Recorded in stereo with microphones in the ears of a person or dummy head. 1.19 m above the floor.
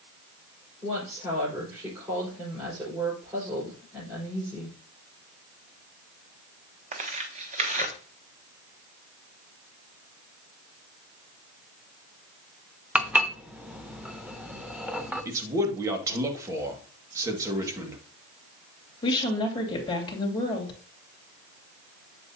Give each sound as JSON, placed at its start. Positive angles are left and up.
{"t": 0.8, "sound": "a woman speaking", "side_deg": -15, "distance_m": 5.0}
{"t": 6.9, "sound": "tearing paper", "side_deg": -35, "distance_m": 1.2}
{"t": 12.9, "sound": "dishes clattering", "side_deg": -10, "distance_m": 0.9}
{"t": 15.2, "sound": "a man speaking", "side_deg": -20, "distance_m": 2.0}
{"t": 19.0, "sound": "a woman speaking", "side_deg": 30, "distance_m": 3.0}